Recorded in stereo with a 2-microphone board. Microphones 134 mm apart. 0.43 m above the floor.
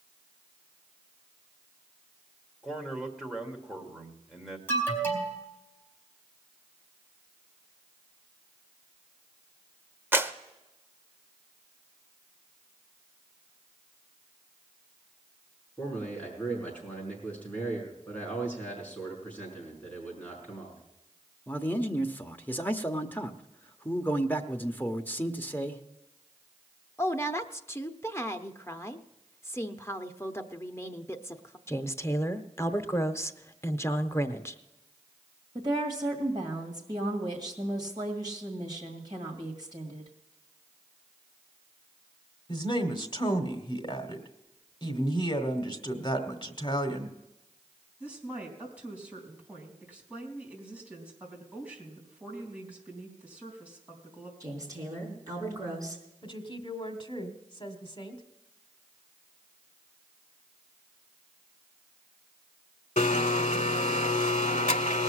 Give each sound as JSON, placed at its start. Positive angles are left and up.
{"t": 2.6, "sound": "a man speaking", "side_deg": 0, "distance_m": 1.8}
{"t": 4.7, "sound": "an alarm", "side_deg": 15, "distance_m": 4.0}
{"t": 10.1, "sound": "a clap", "side_deg": -15, "distance_m": 0.7}
{"t": 15.8, "sound": "a man speaking", "side_deg": 10, "distance_m": 5.5}
{"t": 21.5, "sound": "a man speaking", "side_deg": 15, "distance_m": 0.9}
{"t": 27.0, "sound": "a woman speaking", "side_deg": 20, "distance_m": 0.7}
{"t": 31.7, "sound": "a woman speaking", "side_deg": 20, "distance_m": 0.8}
{"t": 35.5, "sound": "a woman speaking", "side_deg": -35, "distance_m": 2.0}
{"t": 42.5, "sound": "a woman speaking", "side_deg": 35, "distance_m": 1.5}
{"t": 48.0, "sound": "a woman speaking", "side_deg": -10, "distance_m": 4.0}
{"t": 54.4, "sound": "a woman speaking", "side_deg": -30, "distance_m": 4.5}
{"t": 56.2, "sound": "a woman speaking", "side_deg": 35, "distance_m": 1.6}
{"t": 63.0, "sound": "a blender", "side_deg": 70, "distance_m": 0.7}